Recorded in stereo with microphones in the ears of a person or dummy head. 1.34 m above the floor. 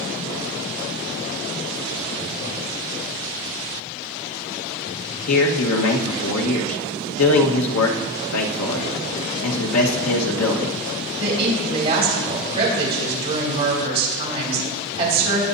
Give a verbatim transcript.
Here he remained for four years, doing his work faithfully and to the best of his ability. The ecclesiastical privileges during Marcus' times had served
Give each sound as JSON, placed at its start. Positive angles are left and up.
{"t": 5.3, "sound": "a man speaking", "side_deg": 90, "distance_m": 1.4}
{"t": 11.2, "sound": "a woman speaking", "side_deg": -25, "distance_m": 5.0}